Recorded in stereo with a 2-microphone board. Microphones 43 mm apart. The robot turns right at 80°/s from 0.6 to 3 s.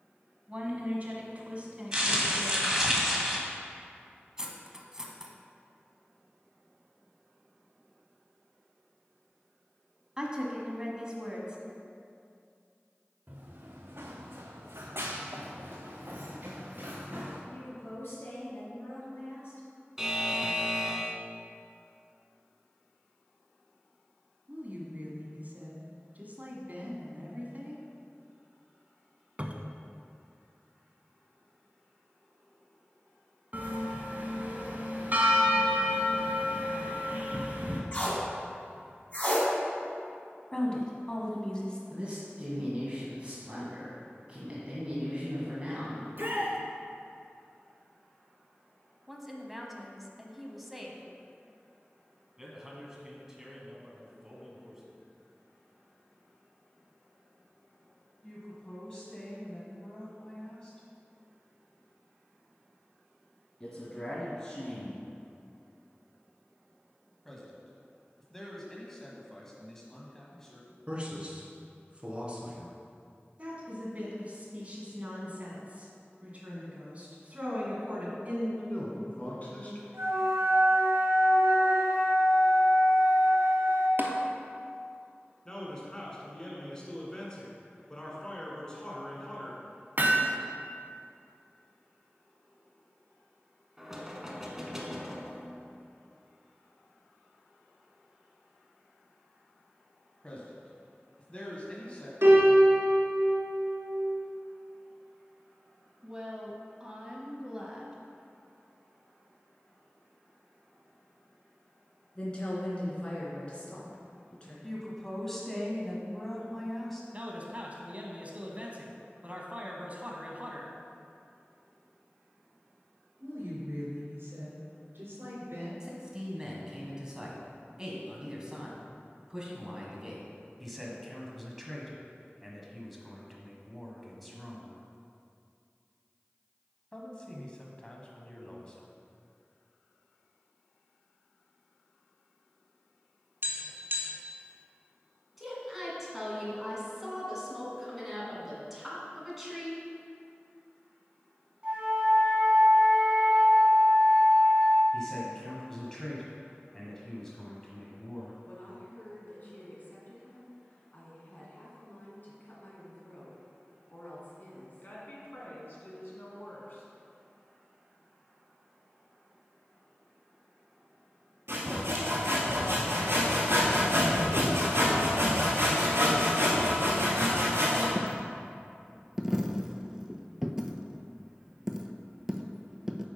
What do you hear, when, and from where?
0.5 s a woman speaking: 130° right, 1.4 m; by 2.7 s 40° left, 1.4 m
1.9 s crumpling: 20° right (ahead or behind), 1.6 m; by 3.4 s centre (ahead or behind), 1.6 m
4.4 s cutlery clinking: 15° right (ahead or behind), 0.9 m
10.2 s a woman speaking: 20° right (ahead or behind), 1.2 m
13.3 s running footsteps: 50° right (ahead or behind), 1.3 m; by 17.4 s 45° right (ahead or behind), 2.5 m
17.5 s a woman speaking: 65° left (ahead or behind), 3 m
20.0 s a buzzer: 10° right (ahead or behind), 0.7 m
24.5 s a woman speaking: 40° right (ahead or behind), 1.5 m
29.4 s a cupboard door: 30° right (ahead or behind), 0.6 m
33.5 s a bell: 45° right (ahead or behind), 1.3 m
37.9 s tape being pulled: 35° left (ahead or behind), 1.8 m
40.5 s a woman speaking: 20° left (ahead or behind), 1.4 m
41.9 s a man speaking: 30° right (ahead or behind), 1.8 m
46.0 s a shout: 50° right (ahead or behind), 2.0 m
49.1 s a woman speaking: 5° right (ahead or behind), 1.0 m
52.4 s a man speaking: 10° right (ahead or behind), 1.5 m
58.2 s a woman speaking: 25° left (ahead or behind), 1.3 m
63.6 s a man speaking: 25° left (ahead or behind), 2.5 m
67.2 s a man speaking: 10° left (ahead or behind), 1.4 m
70.9 s a man speaking: 25° right (ahead or behind), 1.9 m
73.4 s a woman speaking: 30° right (ahead or behind), 2 m
78.6 s a man speaking: 35° left (ahead or behind), 2 m
79.9 s a flute: 80° right, 1.7 m
84.0 s tapping: 50° right (ahead or behind), 1.1 m
85.5 s a man speaking: 20° left (ahead or behind), 1.8 m
90.0 s hammering: 50° right (ahead or behind), 0.7 m
93.8 s knocking: 10° right (ahead or behind), 1.1 m
100.2 s a man speaking: 30° left (ahead or behind), 1.2 m
102.2 s a piano: 65° right (ahead or behind), 1.8 m
106.0 s a woman speaking: 15° right (ahead or behind), 1.1 m
112.2 s a woman speaking: 25° left (ahead or behind), 2 m
114.6 s a woman speaking: 5° left (ahead or behind), 1.1 m
117.1 s a man speaking: 35° right (ahead or behind), 1.2 m
123.2 s a woman speaking: 60° right (ahead or behind), 3 m
125.8 s a man speaking: 15° right (ahead or behind), 1.7 m
130.6 s a man speaking: centre (ahead or behind), 1.4 m
136.9 s a man speaking: 25° left (ahead or behind), 1.1 m
143.4 s tapping: 55° right (ahead or behind), 1.4 m
145.4 s a woman speaking: 5° right (ahead or behind), 2.5 m
151.6 s a flute: 30° right (ahead or behind), 1.4 m
154.9 s a man speaking: 15° left (ahead or behind), 1.3 m
158.4 s a woman speaking: 45° left (ahead or behind), 2.5 m
164.8 s a woman speaking: 50° left (ahead or behind), 2 m
171.5 s sawing: 65° right (ahead or behind), 2.5 m
177.9 s a dropped coin: 10° right (ahead or behind), 0.6 m